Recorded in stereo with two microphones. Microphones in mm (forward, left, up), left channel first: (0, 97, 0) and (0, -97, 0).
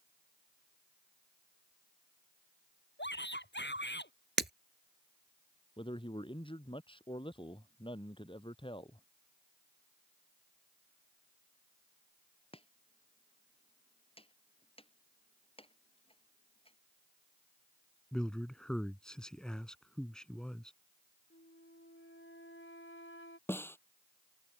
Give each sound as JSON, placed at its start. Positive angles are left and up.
{"t": 3.0, "sound": "a shout", "side_deg": 65}
{"t": 4.4, "sound": "breaking glass", "side_deg": -60}
{"t": 5.8, "sound": "a man speaking", "side_deg": 25}
{"t": 12.5, "sound": "chopping", "side_deg": 30}
{"t": 18.1, "sound": "a man speaking", "side_deg": 5}
{"t": 21.3, "sound": "a flute", "side_deg": 80}
{"t": 23.5, "sound": "a snare drum", "side_deg": 10}